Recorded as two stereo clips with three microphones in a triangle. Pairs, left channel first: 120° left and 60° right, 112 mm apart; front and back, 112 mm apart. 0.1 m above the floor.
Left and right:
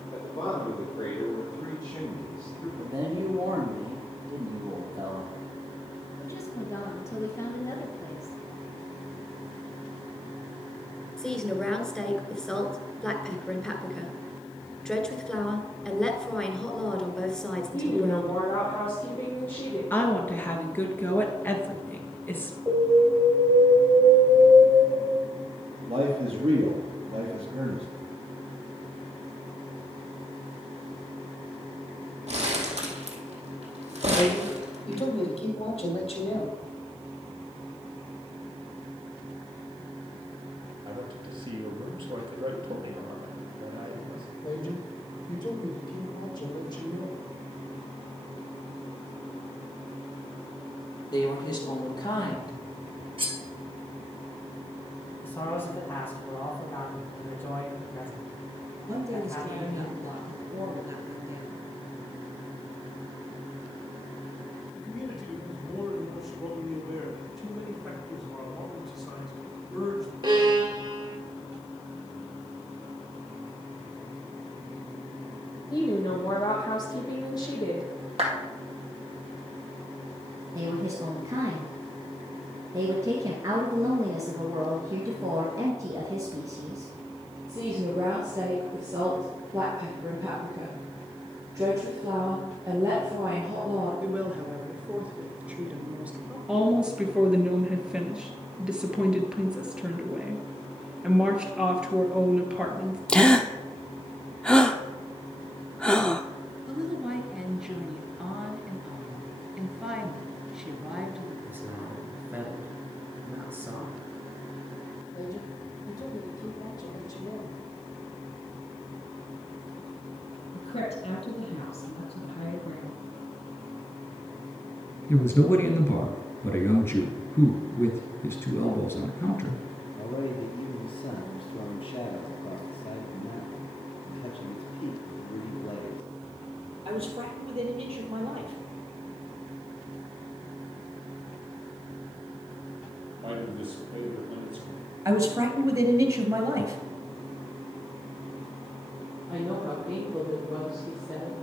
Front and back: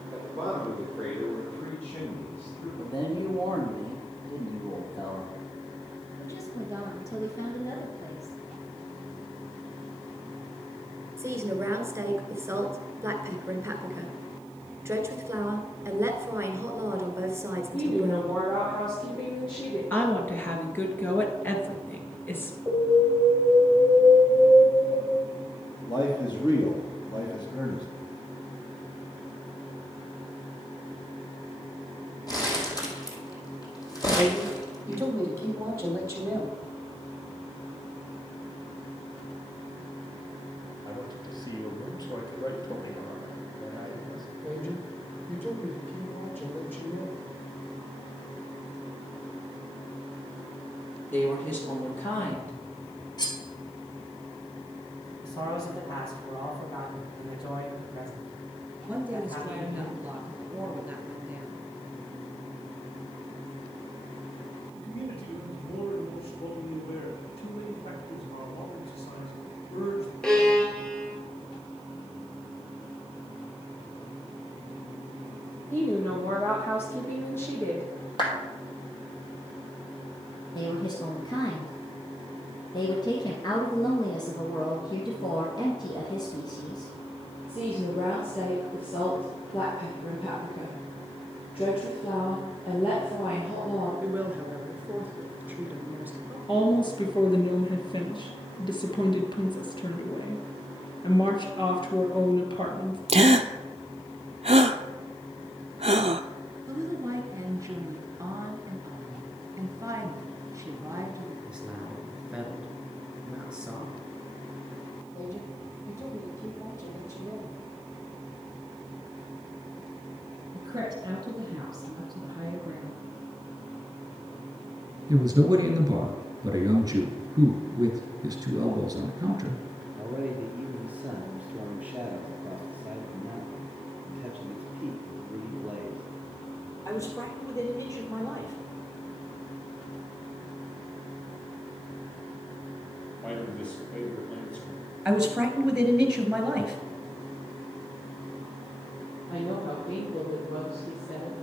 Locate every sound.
0.1 s a man speaking: 75° left, 4 m; by 2.7 s 65° left, 5 m
2.8 s a man speaking: 15° right, 2.5 m
6.2 s a woman speaking: 60° left, 2.5 m
11.2 s a woman speaking: 165° right, 1.2 m
17.7 s a woman speaking: 45° left, 4 m
19.9 s a woman speaking: 60° left, 1.7 m
22.7 s an alarm: 95° right, 2.0 m
25.9 s a man speaking: 40° right, 2.5 m
32.3 s crumpling: 55° right, 2 m
34.1 s a man speaking: 120° left, 3 m
40.9 s a man speaking: 40° right, 2 m
44.4 s a man speaking: 70° left, 4 m
51.1 s a woman speaking: 75° left, 4 m
53.2 s cutlery clinking: 40° right, 1.5 m
55.2 s a man speaking: 50° left, 3.5 m
58.9 s a woman speaking: 110° right, 1.7 m
64.7 s a man speaking: 25° left, 5 m
70.2 s a violin: 80° right, 1.4 m
75.7 s a woman speaking: 70° left, 3.5 m
78.2 s a clap: 40° right, 2 m
80.5 s a woman speaking: 20° right, 1.6 m
87.5 s a woman speaking: 5° right, 3 m
94.0 s a woman speaking: 125° right, 1.2 m
96.5 s a woman speaking: 20° left, 1.5 m
103.1 s a gasp: 160° right, 0.6 m
106.7 s a woman speaking: 140° right, 1.4 m
111.5 s a man speaking: 110° right, 1.7 m
115.1 s a man speaking: 65° left, 4.5 m
120.5 s a woman speaking: 130° left, 2.5 m
125.1 s a man speaking: 170° left, 1.7 m
129.9 s a man speaking: 110° left, 2.0 m
136.8 s a man speaking: 55° right, 3 m
143.2 s a man speaking: 75° right, 2.5 m
145.1 s a man speaking: 100° right, 1.6 m
149.3 s a woman speaking: 20° left, 4 m